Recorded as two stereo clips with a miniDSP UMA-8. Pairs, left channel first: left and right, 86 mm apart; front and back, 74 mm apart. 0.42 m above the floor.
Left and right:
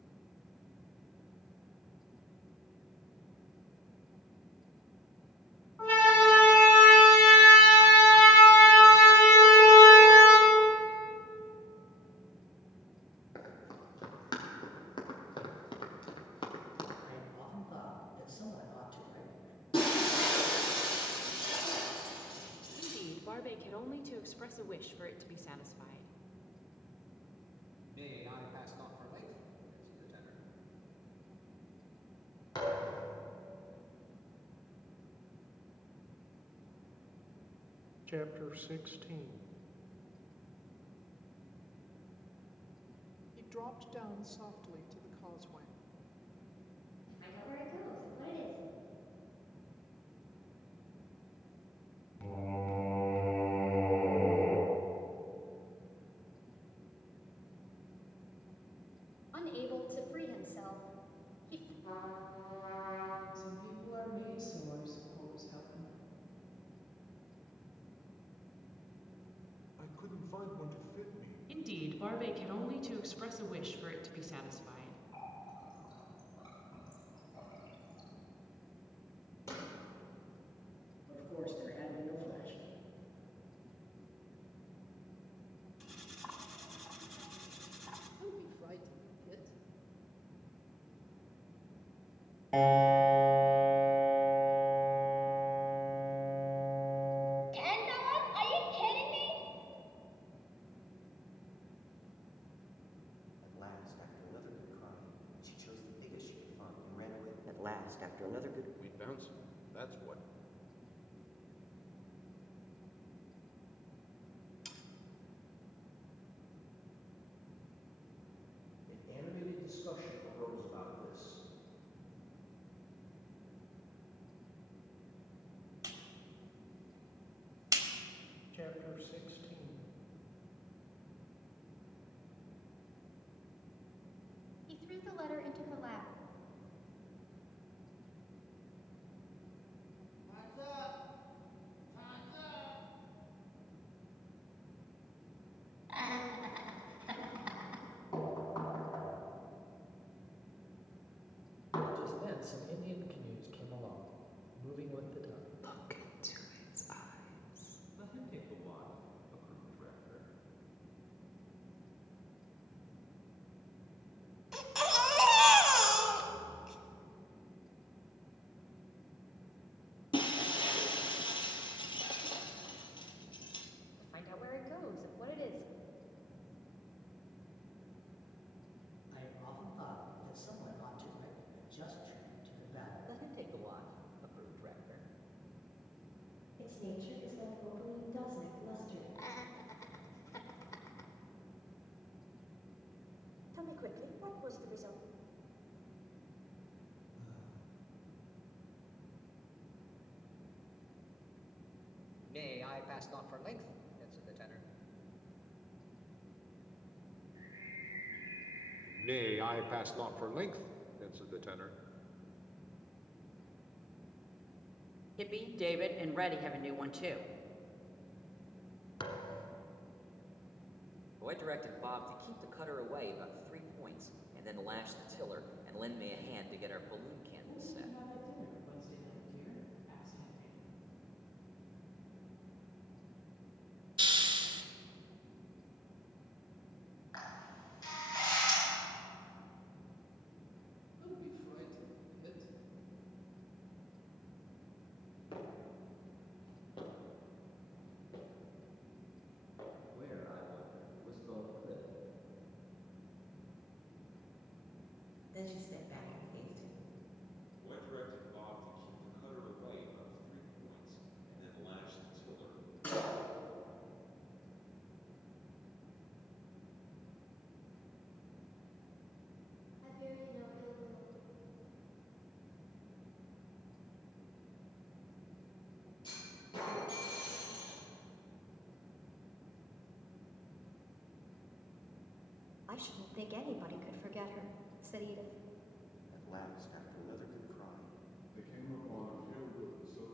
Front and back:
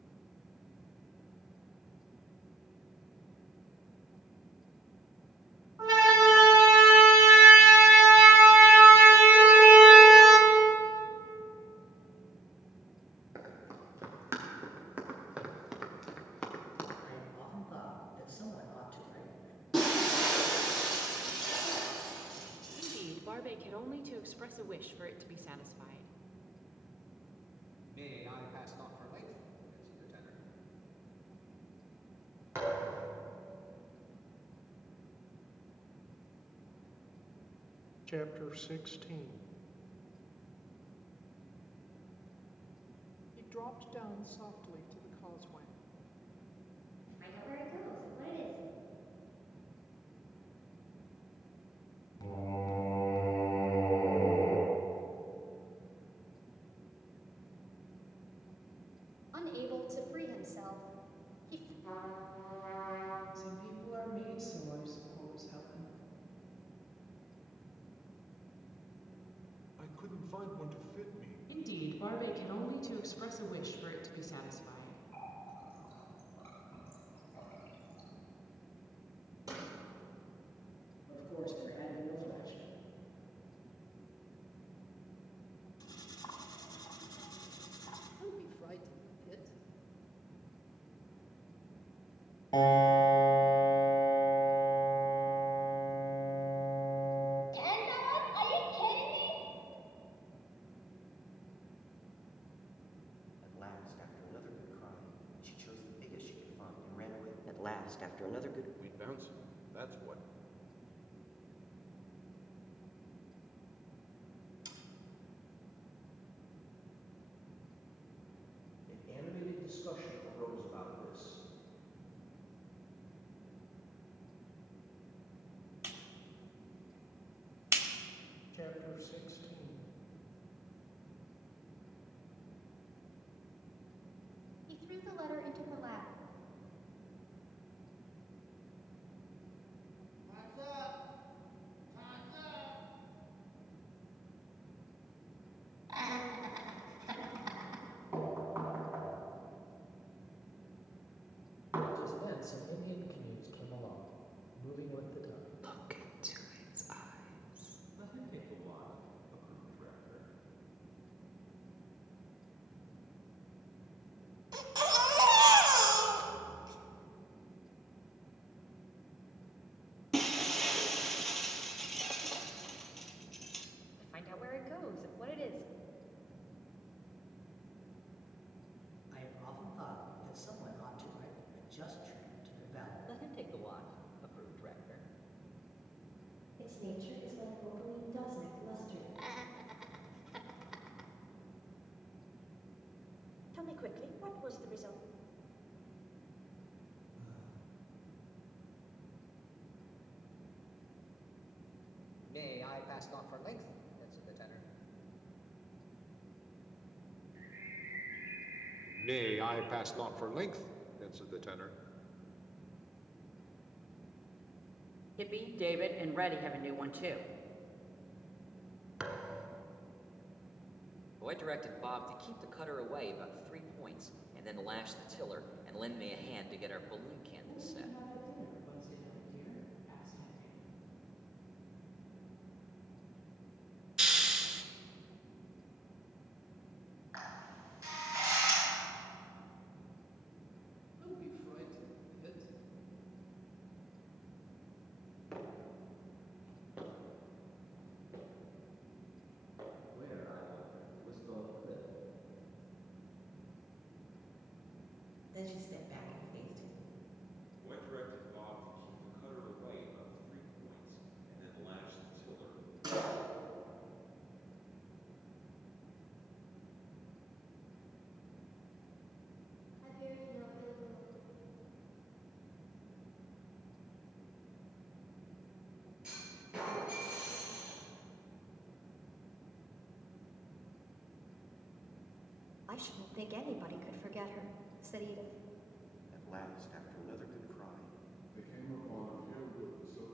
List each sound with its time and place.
5.8 s a siren: 150° left, 6.5 m; by 10.4 s 85° left, 2 m
13.3 s running footsteps: 135° left, 4.5 m; by 16.9 s 65° left, 2.5 m
17.0 s a man speaking: 70° left, 4.5 m
19.7 s breaking glass: 90° left, 7 m
22.8 s a woman speaking: 135° left, 0.9 m
27.8 s a man speaking: 145° right, 2.5 m
32.5 s a thud: 125° left, 7 m
38.1 s a man speaking: 65° right, 0.8 m
43.4 s a woman speaking: 10° left, 0.8 m
47.1 s a woman speaking: 120° left, 6.5 m
52.2 s singing: 20° left, 4 m
59.3 s a woman speaking: 155° left, 2.0 m
61.8 s a trumpet: 70° left, 4 m
63.4 s a woman speaking: 85° left, 2.5 m
69.8 s a man speaking: 100° left, 1.6 m
71.5 s a woman speaking: 5° right, 2 m
75.1 s a running tap: 60° left, 5.5 m
79.5 s a door slam: 145° left, 7 m
81.1 s a man speaking: 25° left, 5 m
85.8 s cutlery clinking: straight ahead, 1.4 m
88.2 s a woman speaking: 70° right, 1.0 m
92.5 s a piano: straight ahead, 1.9 m
97.5 s a shout: straight ahead, 2 m
103.4 s a man speaking: 65° left, 2.5 m
107.5 s a man speaking: 65° right, 1.1 m
108.8 s a man speaking: 145° left, 1.0 m
114.7 s sawing: straight behind, 1.2 m
118.9 s a man speaking: 70° left, 2.5 m
125.8 s a clap: 130° right, 1.7 m
128.5 s a man speaking: 30° left, 1.7 m
134.7 s a woman speaking: 175° left, 2 m
140.3 s a man speaking: 145° left, 4 m
145.9 s laughter: 160° right, 3.5 m
148.1 s knocking: 125° left, 3 m
151.9 s a man speaking: 10° right, 1.4 m
155.6 s whispering: 125° left, 0.9 m
158.0 s a man speaking: 160° left, 3 m
164.5 s a baby crying: 175° right, 1.4 m
170.1 s breaking glass: 85° left, 1.4 m
174.0 s a woman speaking: 75° left, 1.6 m
179.1 s a man speaking: 90° left, 3.5 m
183.1 s a man speaking: 70° right, 1.4 m
186.6 s a woman speaking: 135° left, 6 m
189.2 s laughter: 100° left, 1.2 m
193.5 s a woman speaking: 110° right, 1.8 m
197.2 s breathing: 125° left, 4.5 m
202.2 s a man speaking: 10° left, 1.4 m
207.3 s a bird: 130° right, 1.6 m
208.9 s a man speaking: 105° right, 0.8 m
215.2 s a woman speaking: 160° right, 1.0 m
219.0 s a thud: 100° left, 1.3 m
221.2 s a man speaking: 110° right, 1.1 m
227.5 s a woman speaking: 65° left, 3.5 m
234.0 s a hiss: 100° right, 1.1 m
237.1 s a camera shutter: 130° left, 6.5 m
241.0 s a woman speaking: 105° left, 5 m
245.3 s footsteps: 80° left, 4 m; by 249.7 s 140° left, 7.5 m
249.9 s a man speaking: 170° left, 3 m
255.3 s a woman speaking: 150° left, 6.5 m
257.6 s a man speaking: 120° left, 5 m
262.8 s a door slam: 160° left, 3.5 m
269.8 s a woman speaking: 70° left, 3.5 m
276.0 s a clunk: 105° left, 7.5 m
282.7 s a woman speaking: 140° right, 1.6 m
286.1 s a man speaking: 75° left, 2 m
288.3 s a man speaking: 60° left, 5 m